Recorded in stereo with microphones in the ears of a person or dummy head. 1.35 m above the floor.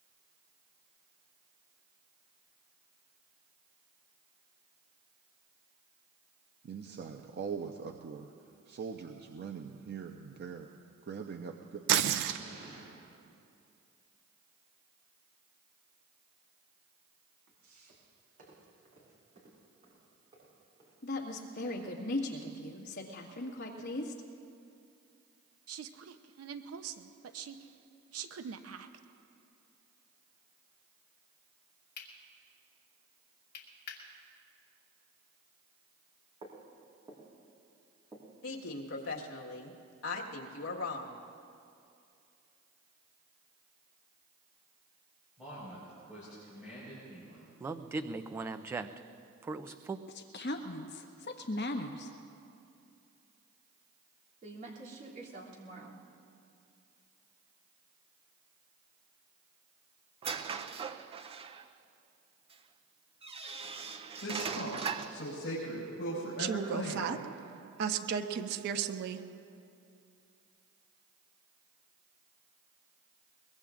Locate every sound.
6.6 s a man speaking: 50° right (ahead or behind), 0.7 m
11.9 s tearing paper: 60° right (ahead or behind), 0.5 m
17.5 s footsteps: 60° right (ahead or behind), 5 m; by 20.9 s 30° right (ahead or behind), 8 m
21.0 s a woman speaking: 60° left (ahead or behind), 2.0 m
25.7 s a woman speaking: 75° right (ahead or behind), 0.8 m
32.0 s cutlery clinking: 55° left (ahead or behind), 1.6 m
36.4 s footsteps: 25° right (ahead or behind), 3.5 m; by 38.2 s 10° right (ahead or behind), 3.5 m
38.4 s a woman speaking: 80° left, 1.6 m
45.4 s a man speaking: 10° right (ahead or behind), 5 m
47.6 s a man speaking: 15° right (ahead or behind), 0.5 m
50.1 s a woman speaking: 50° left (ahead or behind), 0.7 m
54.4 s a woman speaking: 45° right (ahead or behind), 3 m
60.2 s a squeak: 30° right (ahead or behind), 0.6 m
64.2 s a woman speaking: 65° left (ahead or behind), 4.5 m
66.4 s a woman speaking: 60° right (ahead or behind), 1.0 m